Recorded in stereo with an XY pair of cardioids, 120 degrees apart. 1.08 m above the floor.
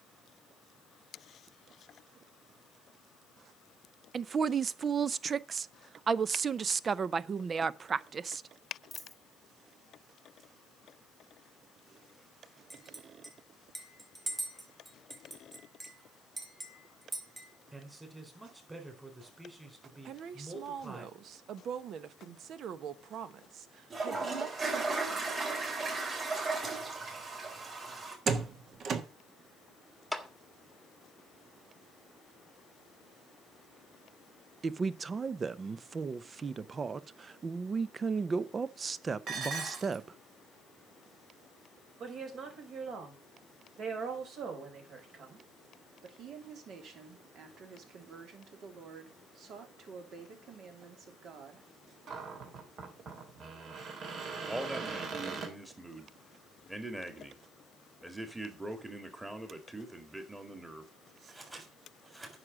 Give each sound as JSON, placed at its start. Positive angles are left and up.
{"t": 4.1, "sound": "a woman speaking", "azimuth_deg": -40, "distance_m": 0.5}
{"t": 8.9, "sound": "a dropped coin", "azimuth_deg": 15, "distance_m": 1.5}
{"t": 12.7, "sound": "a clink", "azimuth_deg": -20, "distance_m": 3.5}
{"t": 17.7, "sound": "a man speaking", "azimuth_deg": -20, "distance_m": 4.0}
{"t": 20.1, "sound": "a woman speaking", "azimuth_deg": -65, "distance_m": 1.1}
{"t": 23.9, "sound": "a toilet flushing", "azimuth_deg": -40, "distance_m": 4.0}
{"t": 28.3, "sound": "a door slam", "azimuth_deg": -50, "distance_m": 1.5}
{"t": 30.1, "sound": "a clap", "azimuth_deg": -5, "distance_m": 1.6}
{"t": 34.6, "sound": "a man speaking", "azimuth_deg": -35, "distance_m": 0.6}
{"t": 39.3, "sound": "dishes clattering", "azimuth_deg": -60, "distance_m": 3.0}
{"t": 42.0, "sound": "a woman speaking", "azimuth_deg": -60, "distance_m": 5.0}
{"t": 46.0, "sound": "a woman speaking", "azimuth_deg": -60, "distance_m": 3.0}
{"t": 52.1, "sound": "a cupboard door", "azimuth_deg": -55, "distance_m": 3.0}
{"t": 54.5, "sound": "a man speaking", "azimuth_deg": -15, "distance_m": 2.5}
{"t": 61.3, "sound": "scissors", "azimuth_deg": -20, "distance_m": 4.0}